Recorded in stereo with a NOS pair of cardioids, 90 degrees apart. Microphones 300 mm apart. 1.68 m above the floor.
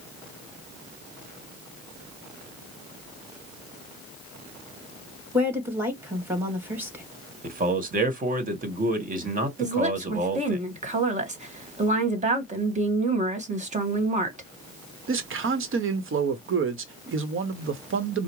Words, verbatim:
Where did the light come from on the first day? It follows, therefore, that the good is not the His cause of all things. His lips were thin and colorless, the lines about them being numerous and strongly marked. This constant inflow of goods is one of the fundamental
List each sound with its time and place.
5.3 s a woman speaking: 5° right, 2.5 m
7.4 s a man speaking: 25° right, 1.6 m
9.6 s a woman speaking: 25° right, 1.8 m
15.1 s a man speaking: 45° right, 1.1 m